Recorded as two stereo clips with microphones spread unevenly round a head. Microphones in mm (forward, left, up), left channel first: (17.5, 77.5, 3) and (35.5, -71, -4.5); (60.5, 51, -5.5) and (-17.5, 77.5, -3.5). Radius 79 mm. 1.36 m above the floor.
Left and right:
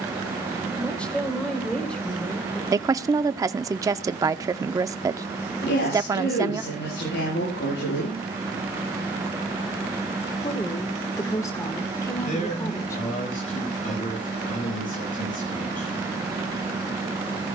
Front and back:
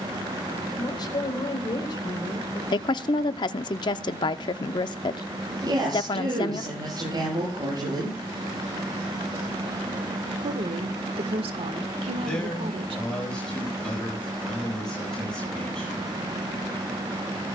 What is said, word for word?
A question of the peasant suggested by Tryphon Brusford. Yes, Step one do, said Mister Gamble cordially. Probably the blue sky. There he paused to utter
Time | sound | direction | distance
0.8 | a woman speaking | 15° left | 4 m
2.7 | a woman speaking | 20° right | 0.7 m
5.6 | a woman speaking | 125° left | 9.5 m
10.4 | a woman speaking | 170° left | 1.5 m
12.2 | a man speaking | 60° left | 5.5 m